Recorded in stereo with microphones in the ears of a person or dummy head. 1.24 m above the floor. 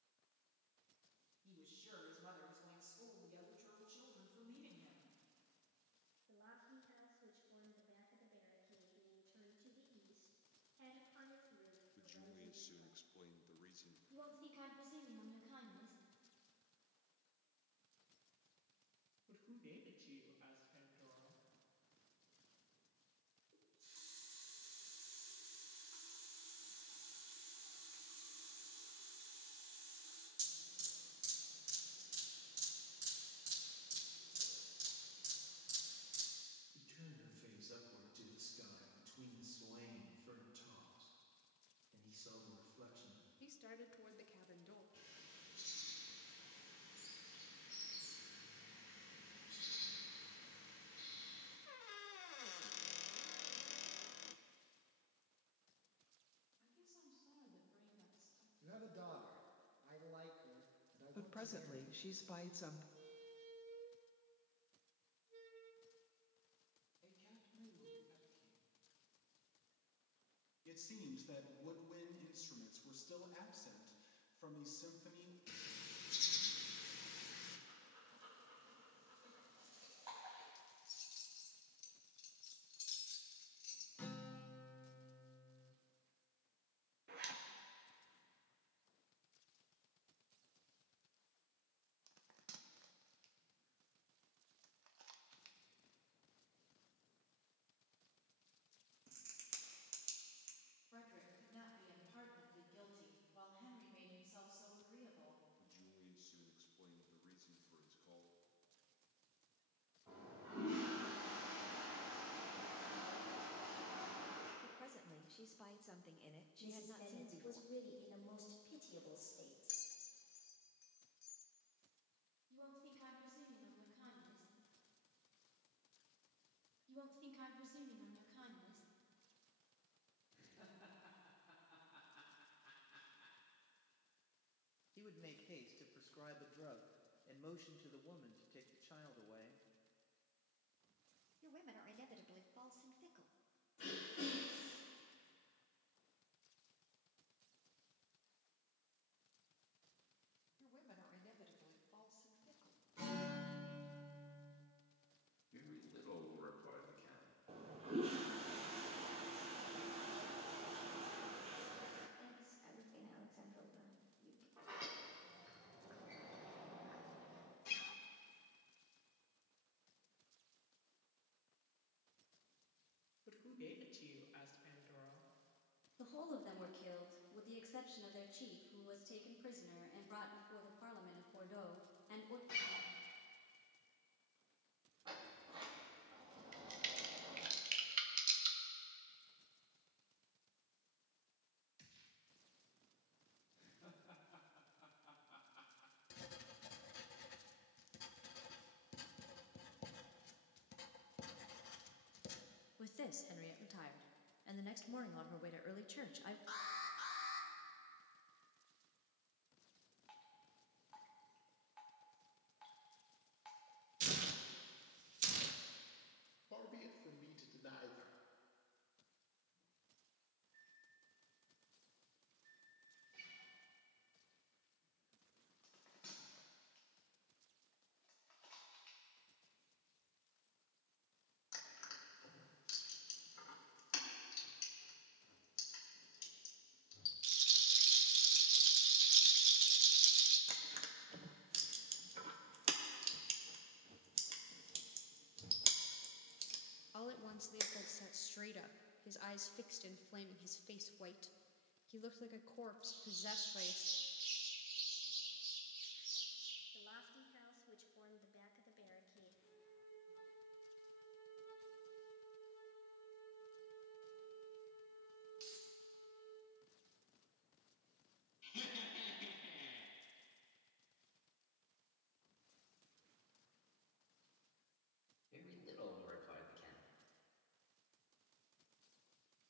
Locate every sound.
1.4 s a woman speaking: 45° right (ahead or behind), 2.5 m
6.3 s a woman speaking: 75° right (ahead or behind), 1.4 m
12.0 s a man speaking: 50° left (ahead or behind), 0.7 m
14.1 s a woman speaking: 35° right (ahead or behind), 2.5 m
19.3 s a woman speaking: 50° right (ahead or behind), 2 m
23.5 s a running tap: 70° right (ahead or behind), 3 m
30.4 s dripping: 85° right, 4.5 m
36.7 s a man speaking: 70° right (ahead or behind), 3 m
43.4 s a woman speaking: 60° left (ahead or behind), 1.0 m
44.9 s a bird: 15° left (ahead or behind), 4.5 m
51.7 s a squeak: 75° left (ahead or behind), 0.5 m
56.6 s a woman speaking: 5° right (ahead or behind), 5.5 m
58.6 s a man speaking: 55° right (ahead or behind), 1.5 m
61.1 s a woman speaking: 20° left (ahead or behind), 0.8 m
62.9 s a squeak: 40° right (ahead or behind), 0.7 m
67.0 s a woman speaking: 15° left (ahead or behind), 2.5 m
70.7 s a man speaking: 65° left (ahead or behind), 1.8 m
75.5 s a bird: 60° left (ahead or behind), 1.5 m
77.7 s breathing: 30° right (ahead or behind), 4 m
80.5 s keys jangling: 65° left (ahead or behind), 1.0 m
84.0 s a guitar: 15° left (ahead or behind), 0.7 m
87.1 s a zipper: 50° right (ahead or behind), 0.9 m
92.1 s a bell: 80° right, 0.7 m
99.1 s a crack: 75° right (ahead or behind), 1.7 m
100.9 s a woman speaking: 5° left (ahead or behind), 2.5 m
105.6 s a man speaking: 80° left, 1.3 m
110.1 s a toilet flushing: 25° right (ahead or behind), 3.5 m
114.6 s a woman speaking: centre (ahead or behind), 0.8 m
116.6 s a woman speaking: 40° left (ahead or behind), 2 m
119.7 s a bell: 65° left (ahead or behind), 0.7 m
122.5 s a woman speaking: 80° right, 2.5 m
126.9 s a woman speaking: 60° right (ahead or behind), 2.5 m
130.3 s laughter: 15° right (ahead or behind), 3 m
135.0 s a man speaking: 10° left (ahead or behind), 0.8 m
141.4 s a woman speaking: 40° right (ahead or behind), 0.8 m
143.8 s throat clearing: 30° left (ahead or behind), 2.5 m
150.6 s a woman speaking: 25° left (ahead or behind), 1.3 m
153.0 s a guitar: 25° right (ahead or behind), 5 m
155.5 s a man speaking: 55° left (ahead or behind), 1.8 m
157.5 s a toilet flushing: 30° right (ahead or behind), 0.7 m
162.2 s a woman speaking: 5° right (ahead or behind), 3.5 m
164.6 s a sliding door: 20° right (ahead or behind), 2 m
167.7 s a guitar: 65° left (ahead or behind), 1.0 m
173.3 s a woman speaking: 65° left (ahead or behind), 2 m
176.0 s a woman speaking: 60° left (ahead or behind), 1.7 m
182.5 s a guitar: 65° left (ahead or behind), 1.6 m
185.1 s a sliding door: 30° right (ahead or behind), 1.0 m
186.5 s a crack: 40° right (ahead or behind), 0.6 m
191.8 s a gunshot: 20° right (ahead or behind), 1.3 m
193.6 s laughter: 20° left (ahead or behind), 3 m
196.1 s writing: 65° left (ahead or behind), 0.8 m
202.8 s a woman speaking: 65° left (ahead or behind), 0.8 m
206.5 s an alarm: 70° left (ahead or behind), 2 m
210.1 s dripping: 10° right (ahead or behind), 1.3 m
214.0 s tearing paper: 40° right (ahead or behind), 0.6 m
216.5 s a man speaking: 70° left (ahead or behind), 1.8 m
220.4 s a microwave: 55° right (ahead or behind), 2.5 m
223.1 s a guitar: 60° right (ahead or behind), 3 m
225.6 s a bell: 5° left (ahead or behind), 3 m
231.5 s crushing: 80° left, 1.9 m
237.2 s a rattle: 65° right (ahead or behind), 0.8 m
240.5 s crushing: 30° right (ahead or behind), 0.6 m
246.9 s a woman speaking: 40° left (ahead or behind), 0.7 m
252.8 s a bird: 45° right (ahead or behind), 2.5 m
256.7 s a woman speaking: 70° left (ahead or behind), 1.1 m
259.4 s a flute: 10° left (ahead or behind), 2.5 m
265.4 s a dropped coin: 45° right (ahead or behind), 1.5 m
268.4 s laughter: 50° left (ahead or behind), 2.5 m
275.3 s a man speaking: 55° left (ahead or behind), 2.5 m